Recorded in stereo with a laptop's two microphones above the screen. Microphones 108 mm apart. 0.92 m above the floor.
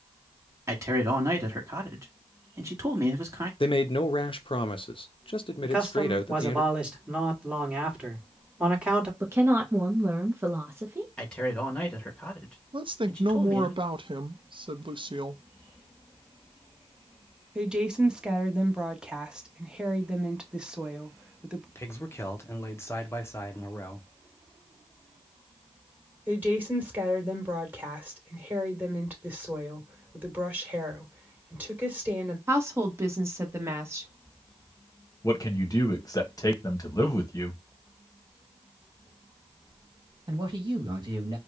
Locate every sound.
0.7 s a man speaking: 30° right (ahead or behind), 1.4 m
3.6 s a man speaking: 55° left (ahead or behind), 0.6 m
5.6 s a man speaking: 10° right (ahead or behind), 1.9 m
9.2 s a woman speaking: 25° right (ahead or behind), 0.8 m
11.2 s a man speaking: 10° left (ahead or behind), 1.4 m
12.7 s a woman speaking: 50° right (ahead or behind), 0.6 m
17.6 s a woman speaking: 10° right (ahead or behind), 1.2 m
21.8 s a man speaking: 25° left (ahead or behind), 0.8 m
26.3 s a woman speaking: 20° right (ahead or behind), 2.5 m
32.5 s a woman speaking: 25° right (ahead or behind), 1.3 m
35.2 s a man speaking: 35° left (ahead or behind), 1.1 m
40.3 s a man speaking: 45° right (ahead or behind), 1.6 m